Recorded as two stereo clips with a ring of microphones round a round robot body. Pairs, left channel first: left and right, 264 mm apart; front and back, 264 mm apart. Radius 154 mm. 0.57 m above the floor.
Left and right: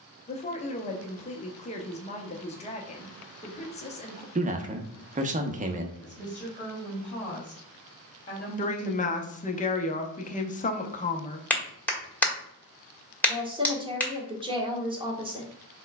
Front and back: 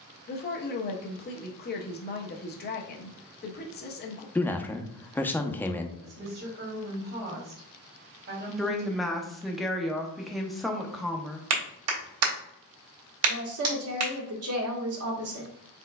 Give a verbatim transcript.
Before Uro had completely cleared his mind of his dragon, the princess and Soon after, her son came in. Mister Erlen paused. During the mass, Nagaryov became somewhat calmer. The cemetery of the jail is opposite.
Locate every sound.
0.3 s a woman speaking: 35° left, 0.8 m
4.3 s a man speaking: 75° right, 0.6 m
6.0 s a woman speaking: 150° left, 1.4 m
8.6 s a woman speaking: 90° left, 0.7 m
11.5 s a clap: 175° left, 1.6 m
13.3 s a woman speaking: 160° right, 1.4 m